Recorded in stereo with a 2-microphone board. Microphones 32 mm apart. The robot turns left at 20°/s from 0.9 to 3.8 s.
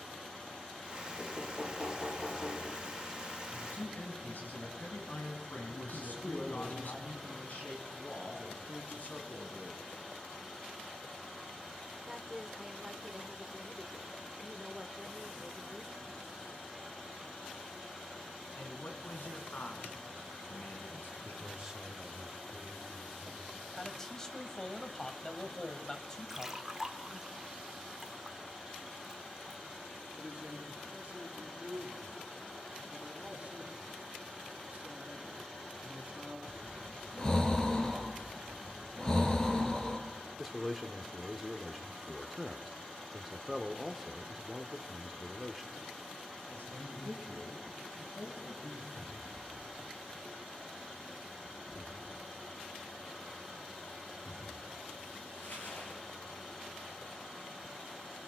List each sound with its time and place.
1.2 s knocking: 155° left, 7 m; by 2.7 s 125° left, 7 m
3.5 s a man speaking: 65° left (ahead or behind), 4 m; by 6.9 s 60° left (ahead or behind), 4 m
5.9 s a man speaking: 55° left (ahead or behind), 3 m
12.1 s a woman speaking: 10° right (ahead or behind), 1.0 m
18.6 s a man speaking: 75° left (ahead or behind), 4 m
21.2 s a man speaking: 15° right (ahead or behind), 3 m
23.7 s a man speaking: 20° left (ahead or behind), 1.9 m
26.3 s a splash: 15° right (ahead or behind), 1.0 m
30.1 s a man speaking: 35° right (ahead or behind), 4.5 m
36.5 s breathing: 20° left (ahead or behind), 2.5 m
40.4 s a man speaking: 5° right (ahead or behind), 1.0 m
46.5 s a man speaking: 55° left (ahead or behind), 8 m
49.0 s a cupboard door: 80° left, 3.5 m
55.4 s crumpling: 85° left, 8 m